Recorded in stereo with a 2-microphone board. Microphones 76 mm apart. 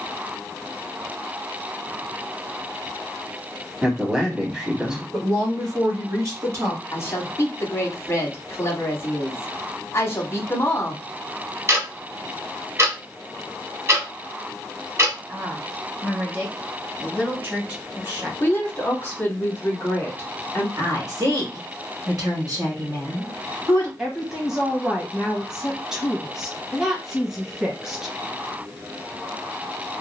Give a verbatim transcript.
At the landing, she doesn't. But long before he reached the top. I shall beat the great Fred, clever as he is. I shall beat them all. Ah, murmured Dick. The little church was shut. We left Oxford with regret. And I see, returned the Shaggy Man. Good. Everything's all right now except tools. And that's easy fixed.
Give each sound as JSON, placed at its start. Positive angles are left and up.
{"t": 3.8, "sound": "a man speaking", "side_deg": -10, "distance_m": 1.2}
{"t": 5.1, "sound": "a woman speaking", "side_deg": -35, "distance_m": 1.5}
{"t": 6.9, "sound": "a woman speaking", "side_deg": 35, "distance_m": 1.2}
{"t": 11.7, "sound": "ticking", "side_deg": -35, "distance_m": 1.3}
{"t": 15.3, "sound": "a woman speaking", "side_deg": -30, "distance_m": 1.4}
{"t": 18.4, "sound": "a woman speaking", "side_deg": 25, "distance_m": 1.2}
{"t": 20.8, "sound": "a woman speaking", "side_deg": -50, "distance_m": 1.9}
{"t": 24.0, "sound": "a woman speaking", "side_deg": -5, "distance_m": 1.0}